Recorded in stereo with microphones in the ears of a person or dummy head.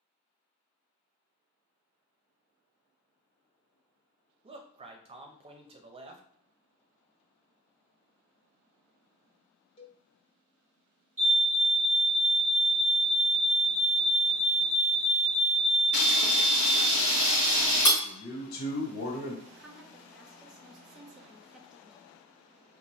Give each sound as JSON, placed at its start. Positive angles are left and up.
{"t": 4.4, "sound": "a man speaking", "side_deg": -30, "distance_m": 0.6}
{"t": 9.8, "sound": "a cowbell", "side_deg": 35, "distance_m": 1.0}
{"t": 11.2, "sound": "a fire alarm", "side_deg": -35, "distance_m": 1.5}
{"t": 15.9, "sound": "a camera shutter", "side_deg": 30, "distance_m": 1.9}
{"t": 18.0, "sound": "a man speaking", "side_deg": 55, "distance_m": 1.1}
{"t": 19.5, "sound": "a woman speaking", "side_deg": 0, "distance_m": 0.5}